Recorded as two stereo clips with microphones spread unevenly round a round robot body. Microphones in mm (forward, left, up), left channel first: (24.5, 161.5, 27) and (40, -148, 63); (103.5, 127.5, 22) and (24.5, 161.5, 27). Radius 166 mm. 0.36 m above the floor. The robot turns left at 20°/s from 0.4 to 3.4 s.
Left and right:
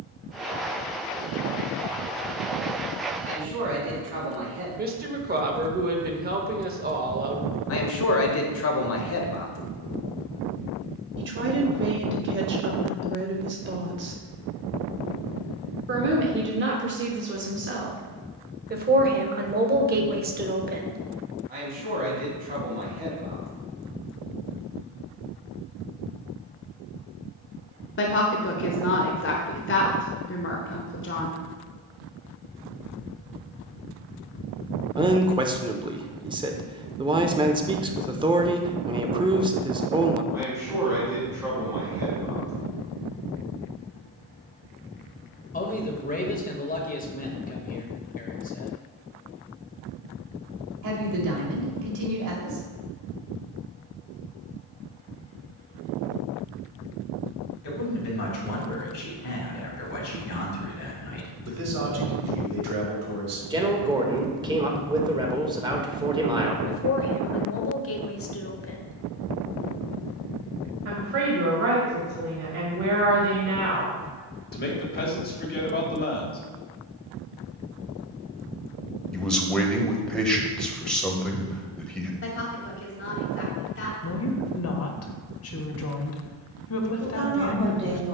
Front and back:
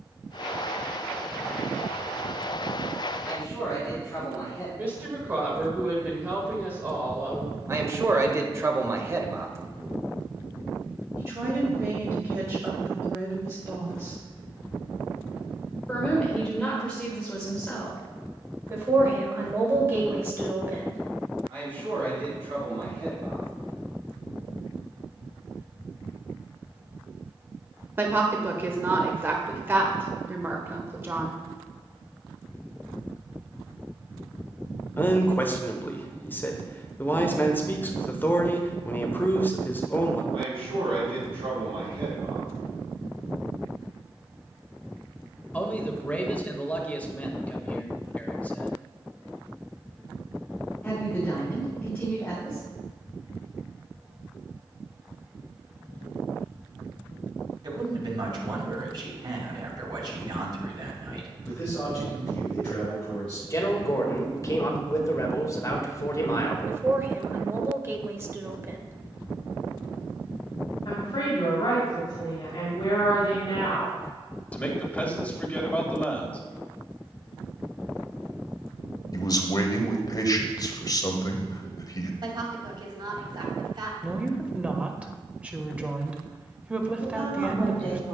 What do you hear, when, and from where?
3.2 s a man speaking: 95° right, 3.5 m; by 4.7 s 100° right, 3.5 m
4.8 s a woman speaking: 140° right, 1.3 m
7.7 s a man speaking: 105° left, 1.4 m
11.2 s a woman speaking: 140° right, 1.5 m
15.9 s a woman speaking: 85° right, 1.4 m
18.7 s a woman speaking: 145° right, 1.1 m
21.5 s a man speaking: 155° right, 2.5 m
28.0 s a woman speaking: 100° left, 1.1 m
35.0 s a man speaking: 15° right, 0.8 m
40.3 s a man speaking: 170° right, 3 m
45.5 s a man speaking: 45° left, 1.5 m
50.8 s a woman speaking: 95° right, 2 m
57.6 s a man speaking: 130° left, 3 m
61.5 s a man speaking: 105° right, 2.5 m
63.5 s a man speaking: 10° right, 1.4 m
66.7 s a woman speaking: 100° left, 1.3 m
70.8 s a woman speaking: 45° right, 2.5 m
74.5 s a man speaking: 45° left, 2 m
79.1 s a man speaking: 10° left, 1.4 m
82.2 s a woman speaking: 135° left, 2.5 m
84.0 s a woman speaking: 80° left, 1.4 m
87.0 s a woman speaking: 160° right, 3.5 m